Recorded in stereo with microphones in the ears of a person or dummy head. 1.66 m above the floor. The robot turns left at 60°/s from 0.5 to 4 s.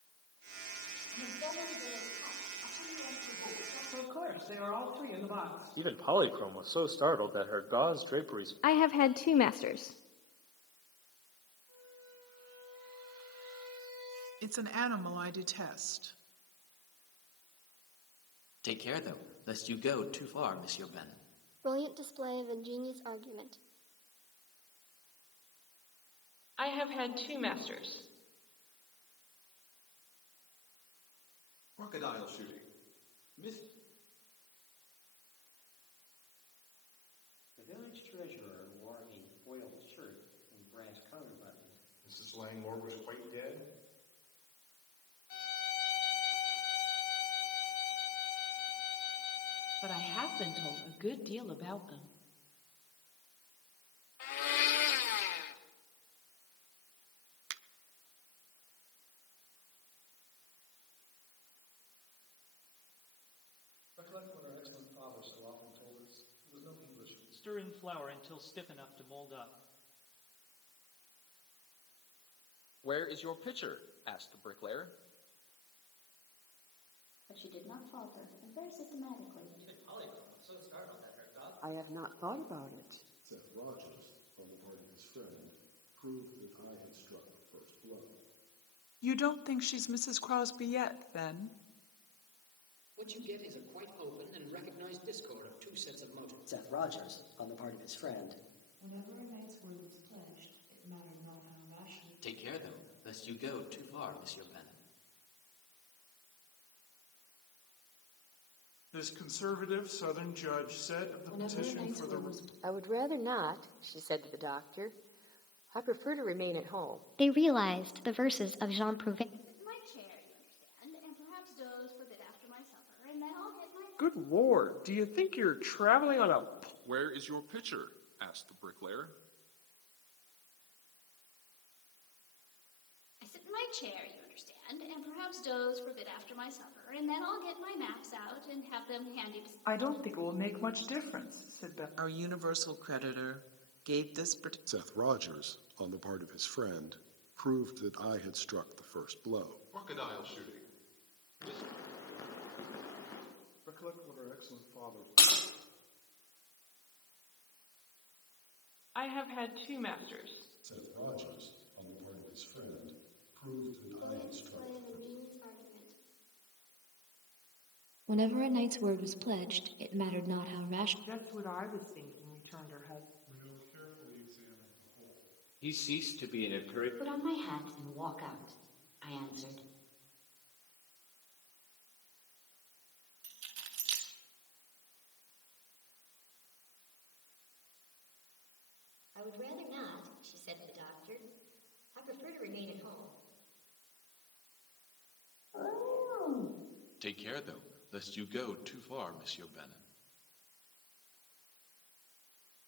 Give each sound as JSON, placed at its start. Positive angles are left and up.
{"t": 1.1, "sound": "a woman speaking", "azimuth_deg": 40, "distance_m": 8.0}
{"t": 3.9, "sound": "a man speaking", "side_deg": -15, "distance_m": 3.0}
{"t": 5.8, "sound": "a man speaking", "side_deg": -20, "distance_m": 1.0}
{"t": 8.6, "sound": "a woman speaking", "side_deg": 50, "distance_m": 0.5}
{"t": 11.7, "sound": "a squeak", "side_deg": -80, "distance_m": 9.0}
{"t": 14.4, "sound": "a woman speaking", "side_deg": -75, "distance_m": 1.0}
{"t": 18.6, "sound": "a man speaking", "side_deg": 85, "distance_m": 1.8}
{"t": 21.6, "sound": "a woman speaking", "side_deg": -25, "distance_m": 0.5}
{"t": 26.6, "sound": "a woman speaking", "side_deg": -10, "distance_m": 3.0}
{"t": 31.8, "sound": "a man speaking", "side_deg": 55, "distance_m": 3.0}
{"t": 37.6, "sound": "a man speaking", "side_deg": 35, "distance_m": 4.5}
{"t": 42.0, "sound": "a man speaking", "side_deg": 30, "distance_m": 6.0}
{"t": 45.3, "sound": "a violin", "side_deg": 55, "distance_m": 3.5}
{"t": 49.8, "sound": "a woman speaking", "side_deg": 5, "distance_m": 2.5}
{"t": 54.2, "sound": "a blender", "side_deg": 50, "distance_m": 1.5}
{"t": 57.5, "sound": "a finger snap", "side_deg": -65, "distance_m": 0.7}
{"t": 64.0, "sound": "a man speaking", "side_deg": -25, "distance_m": 7.5}
{"t": 67.3, "sound": "a man speaking", "side_deg": 5, "distance_m": 1.8}
{"t": 72.8, "sound": "a man speaking", "side_deg": 35, "distance_m": 1.0}
{"t": 77.3, "sound": "a woman speaking", "side_deg": 35, "distance_m": 4.0}
{"t": 79.6, "sound": "a man speaking", "side_deg": -60, "distance_m": 5.5}
{"t": 81.6, "sound": "a woman speaking", "side_deg": -15, "distance_m": 1.0}
{"t": 83.2, "sound": "a man speaking", "side_deg": -85, "distance_m": 3.0}
{"t": 89.0, "sound": "a woman speaking", "side_deg": 60, "distance_m": 1.1}
{"t": 93.0, "sound": "a man speaking", "side_deg": -50, "distance_m": 4.5}
{"t": 96.5, "sound": "a man speaking", "side_deg": 70, "distance_m": 3.0}
{"t": 98.8, "sound": "a woman speaking", "side_deg": -45, "distance_m": 8.0}
{"t": 102.2, "sound": "a man speaking", "side_deg": 80, "distance_m": 5.0}
{"t": 108.9, "sound": "a woman speaking", "side_deg": 80, "distance_m": 2.5}
{"t": 111.3, "sound": "a woman speaking", "side_deg": 65, "distance_m": 6.5}
{"t": 112.6, "sound": "a woman speaking", "side_deg": -20, "distance_m": 0.7}
{"t": 117.2, "sound": "a woman speaking", "side_deg": -10, "distance_m": 0.8}
{"t": 119.3, "sound": "a woman speaking", "side_deg": 80, "distance_m": 2.5}
{"t": 124.0, "sound": "a woman speaking", "side_deg": 55, "distance_m": 1.1}
{"t": 126.8, "sound": "a man speaking", "side_deg": -50, "distance_m": 0.5}
{"t": 133.2, "sound": "a woman speaking", "side_deg": 80, "distance_m": 3.0}
{"t": 139.7, "sound": "a woman speaking", "side_deg": 25, "distance_m": 2.5}
{"t": 142.0, "sound": "a woman speaking", "side_deg": -80, "distance_m": 0.9}
{"t": 144.7, "sound": "a man speaking", "side_deg": -70, "distance_m": 0.7}
{"t": 149.7, "sound": "a man speaking", "side_deg": 10, "distance_m": 4.5}
{"t": 151.4, "sound": "a pop", "side_deg": 25, "distance_m": 7.0}
{"t": 153.7, "sound": "a man speaking", "side_deg": 25, "distance_m": 2.5}
{"t": 155.2, "sound": "breaking glass", "side_deg": 25, "distance_m": 4.5}
{"t": 158.9, "sound": "a woman speaking", "side_deg": 15, "distance_m": 2.5}
{"t": 160.6, "sound": "a man speaking", "side_deg": -70, "distance_m": 9.0}
{"t": 164.0, "sound": "a woman speaking", "side_deg": 50, "distance_m": 6.5}
{"t": 168.1, "sound": "a woman speaking", "side_deg": -45, "distance_m": 1.6}
{"t": 171.0, "sound": "a woman speaking", "side_deg": 15, "distance_m": 2.0}
{"t": 173.3, "sound": "a man speaking", "side_deg": -70, "distance_m": 9.0}
{"t": 175.6, "sound": "a man speaking", "side_deg": 60, "distance_m": 1.7}
{"t": 177.0, "sound": "a woman speaking", "side_deg": 0, "distance_m": 5.0}
{"t": 183.2, "sound": "keys jangling", "side_deg": -60, "distance_m": 1.9}
{"t": 189.2, "sound": "a woman speaking", "side_deg": -65, "distance_m": 5.0}
{"t": 195.5, "sound": "a cat meowing", "side_deg": 75, "distance_m": 4.5}
{"t": 197.0, "sound": "a man speaking", "side_deg": 5, "distance_m": 1.8}